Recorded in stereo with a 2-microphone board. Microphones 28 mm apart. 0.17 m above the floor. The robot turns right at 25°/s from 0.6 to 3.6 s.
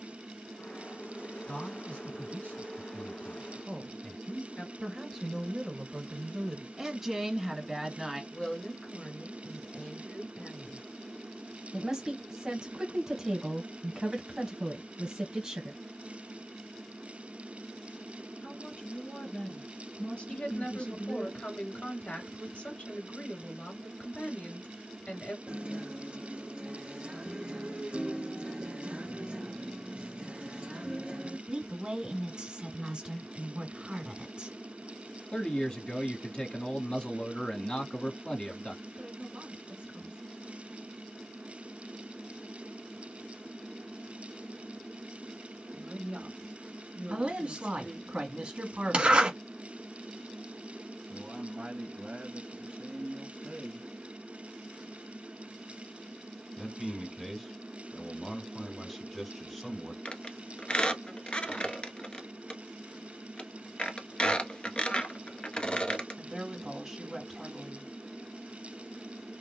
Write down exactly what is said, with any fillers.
God is the producer of humankind. Oh, and he? Now, perhaps you know little about the nobility. Aunt Jane had a bad night. William Carney and Andrew Penny. It must be sent quickly to table and covered plentifully with sifted sugar. How much more, then, must he had never before come in contact with such an agreeable lot of companions, and every... Lead the way in it, said Master, and work hard at it. Thirty years ago, you could take an old muzzleloader and knock over plenty of duck. A landslide, cried Mister Parker. Well, I'm mighty glad that you're saying you'll stay. That being the case, I will modify my suggestion somewhat. And therewithal she wept heartily.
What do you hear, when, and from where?
1.5 s a man speaking: 45° left (ahead or behind), 2.5 m; by 4.7 s 55° left (ahead or behind), 2.5 m
3.7 s a woman speaking: 15° right (ahead or behind), 1.6 m
6.8 s a woman speaking: 10° right (ahead or behind), 1.7 m
8.3 s a woman speaking: 30° left (ahead or behind), 1.5 m
11.7 s a woman speaking: 20° right (ahead or behind), 1.3 m
18.4 s a woman speaking: 45° left (ahead or behind), 2.5 m
20.3 s a woman speaking: 55° left (ahead or behind), 2 m
25.5 s a guitar: 40° right (ahead or behind), 2 m
31.5 s a woman speaking: 30° right (ahead or behind), 2 m
35.3 s a man speaking: 35° left (ahead or behind), 1.3 m
39.0 s a woman speaking: 40° right (ahead or behind), 2 m
45.7 s a woman speaking: 40° right (ahead or behind), 1.7 m
47.1 s a man speaking: 35° right (ahead or behind), 1.9 m
48.9 s a zipper: 35° right (ahead or behind), 1.3 m
51.1 s a man speaking: 45° right (ahead or behind), 1.4 m
56.6 s a man speaking: 5° left (ahead or behind), 1.9 m
60.0 s a squeak: 40° left (ahead or behind), 0.8 m
66.2 s a woman speaking: 10° right (ahead or behind), 1.6 m